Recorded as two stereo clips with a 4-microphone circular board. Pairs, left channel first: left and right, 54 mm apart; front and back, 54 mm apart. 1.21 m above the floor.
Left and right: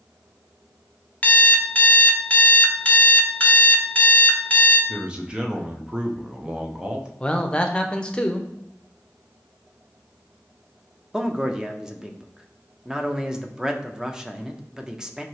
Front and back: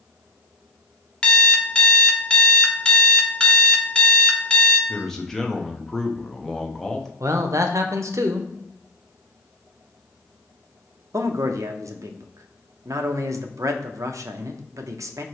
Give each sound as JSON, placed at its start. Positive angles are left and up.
{"t": 1.2, "sound": "an alarm clock", "azimuth_deg": 60, "distance_m": 0.7}
{"t": 4.9, "sound": "a man speaking", "azimuth_deg": -65, "distance_m": 0.6}
{"t": 7.2, "sound": "a man speaking", "azimuth_deg": 165, "distance_m": 0.6}
{"t": 11.1, "sound": "a man speaking", "azimuth_deg": -165, "distance_m": 0.6}